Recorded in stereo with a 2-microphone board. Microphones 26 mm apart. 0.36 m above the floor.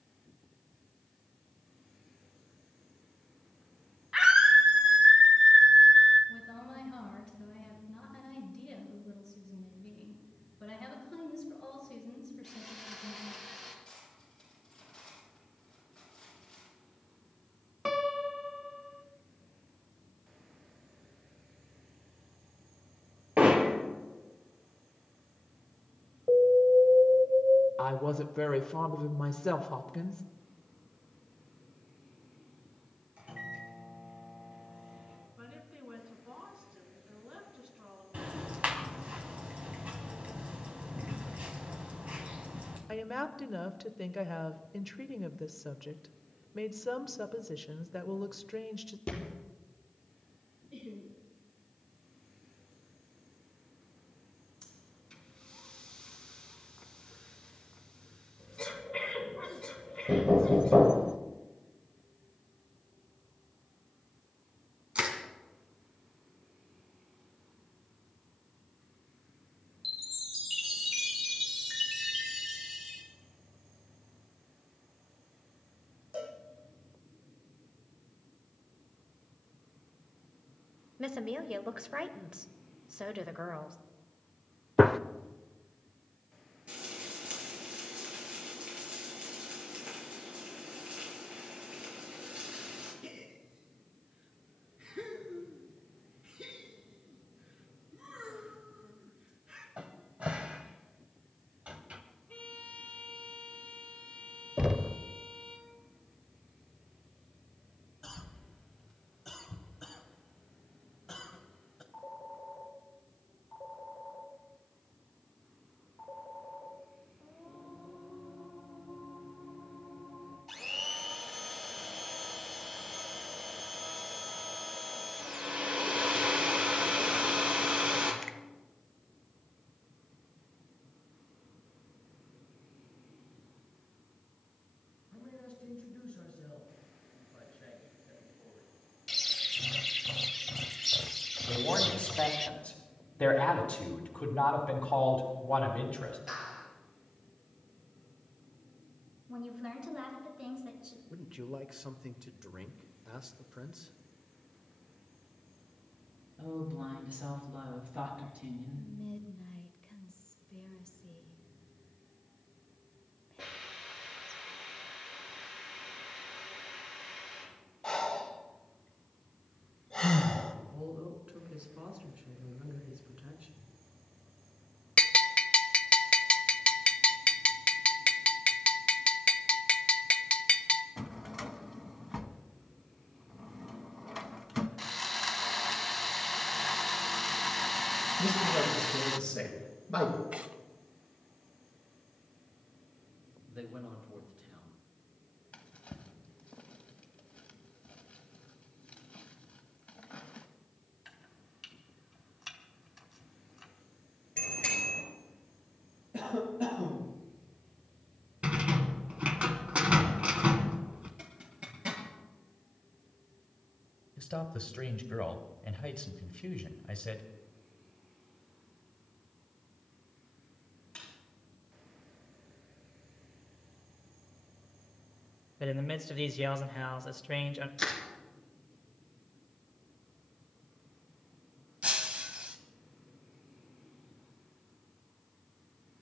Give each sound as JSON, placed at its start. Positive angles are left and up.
{"t": 4.1, "sound": "a scream", "side_deg": -35, "distance_m": 3.0}
{"t": 6.3, "sound": "a woman speaking", "side_deg": 15, "distance_m": 6.0}
{"t": 12.4, "sound": "sawing", "side_deg": -5, "distance_m": 3.5}
{"t": 13.8, "sound": "cutlery clinking", "side_deg": 20, "distance_m": 8.5}
{"t": 17.9, "sound": "a piano", "side_deg": -15, "distance_m": 0.5}
{"t": 23.4, "sound": "hammering", "side_deg": -80, "distance_m": 4.0}
{"t": 26.3, "sound": "an alarm", "side_deg": -45, "distance_m": 2.5}
{"t": 27.8, "sound": "a woman speaking", "side_deg": 20, "distance_m": 1.0}
{"t": 33.2, "sound": "a microwave", "side_deg": -55, "distance_m": 6.5}
{"t": 35.4, "sound": "a woman speaking", "side_deg": -40, "distance_m": 4.5}
{"t": 38.1, "sound": "ticking", "side_deg": -65, "distance_m": 3.0}
{"t": 42.9, "sound": "a woman speaking", "side_deg": -5, "distance_m": 0.9}
{"t": 49.1, "sound": "a thud", "side_deg": 45, "distance_m": 4.0}
{"t": 50.7, "sound": "laughter", "side_deg": -40, "distance_m": 4.5}
{"t": 54.6, "sound": "breathing", "side_deg": 30, "distance_m": 3.0}
{"t": 60.1, "sound": "knocking", "side_deg": -35, "distance_m": 0.8}
{"t": 65.0, "sound": "crushing", "side_deg": -55, "distance_m": 3.0}
{"t": 69.8, "sound": "a chime", "side_deg": -10, "distance_m": 4.0}
{"t": 76.1, "sound": "a cowbell", "side_deg": -70, "distance_m": 5.5}
{"t": 81.0, "sound": "a woman speaking", "side_deg": -40, "distance_m": 1.1}
{"t": 84.8, "sound": "a gunshot", "side_deg": 0, "distance_m": 0.5}
{"t": 86.7, "sound": "frying", "side_deg": -55, "distance_m": 6.5}
{"t": 93.0, "sound": "a gasp", "side_deg": -45, "distance_m": 5.0}
{"t": 99.8, "sound": "a cupboard door", "side_deg": -55, "distance_m": 2.0}
{"t": 102.3, "sound": "a violin", "side_deg": 55, "distance_m": 3.5}
{"t": 104.6, "sound": "knocking", "side_deg": -35, "distance_m": 0.8}
{"t": 108.0, "sound": "a cough", "side_deg": 10, "distance_m": 2.5}
{"t": 111.9, "sound": "a phone ringing", "side_deg": 45, "distance_m": 6.5}
{"t": 117.2, "sound": "singing", "side_deg": -10, "distance_m": 4.5}
{"t": 120.5, "sound": "a blender", "side_deg": 0, "distance_m": 2.0}
{"t": 125.2, "sound": "a hair dryer", "side_deg": -70, "distance_m": 3.5}
{"t": 128.2, "sound": "a finger snap", "side_deg": 0, "distance_m": 0.9}
{"t": 135.1, "sound": "a man speaking", "side_deg": 50, "distance_m": 6.0}
{"t": 139.1, "sound": "a bird", "side_deg": 5, "distance_m": 0.6}
{"t": 141.5, "sound": "a man speaking", "side_deg": 50, "distance_m": 2.0}
{"t": 146.3, "sound": "a clap", "side_deg": -20, "distance_m": 8.5}
{"t": 149.3, "sound": "a woman speaking", "side_deg": -35, "distance_m": 5.0}
{"t": 151.1, "sound": "a man speaking", "side_deg": -25, "distance_m": 1.2}
{"t": 156.4, "sound": "a woman speaking", "side_deg": -70, "distance_m": 7.0}
{"t": 158.7, "sound": "whispering", "side_deg": 30, "distance_m": 1.5}
{"t": 163.4, "sound": "a hiss", "side_deg": -15, "distance_m": 7.0}
{"t": 167.8, "sound": "breathing", "side_deg": 25, "distance_m": 1.7}
{"t": 170.6, "sound": "a woman speaking", "side_deg": -60, "distance_m": 3.5}
{"t": 175.0, "sound": "a bell", "side_deg": 55, "distance_m": 0.7}
{"t": 181.0, "sound": "a drawer", "side_deg": -10, "distance_m": 1.1}
{"t": 184.8, "sound": "sawing", "side_deg": 5, "distance_m": 0.5}
{"t": 188.2, "sound": "a man speaking", "side_deg": 25, "distance_m": 6.5}
{"t": 190.3, "sound": "tearing paper", "side_deg": -60, "distance_m": 0.8}
{"t": 193.5, "sound": "a man speaking", "side_deg": -75, "distance_m": 5.0}
{"t": 195.5, "sound": "a drawer", "side_deg": 60, "distance_m": 1.4}
{"t": 201.1, "sound": "chopping", "side_deg": -10, "distance_m": 2.0}
{"t": 204.4, "sound": "a bicycle bell", "side_deg": 50, "distance_m": 5.5}
{"t": 206.1, "sound": "a cough", "side_deg": -70, "distance_m": 8.0}
{"t": 208.4, "sound": "a rattle", "side_deg": -55, "distance_m": 1.6}
{"t": 211.2, "sound": "a zipper", "side_deg": -65, "distance_m": 7.0}
{"t": 214.2, "sound": "a man speaking", "side_deg": 40, "distance_m": 1.8}
{"t": 220.9, "sound": "a snare drum", "side_deg": 40, "distance_m": 5.5}
{"t": 225.6, "sound": "a man speaking", "side_deg": 5, "distance_m": 1.0}
{"t": 227.8, "sound": "crushing", "side_deg": 10, "distance_m": 3.0}
{"t": 231.8, "sound": "breaking glass", "side_deg": -55, "distance_m": 1.4}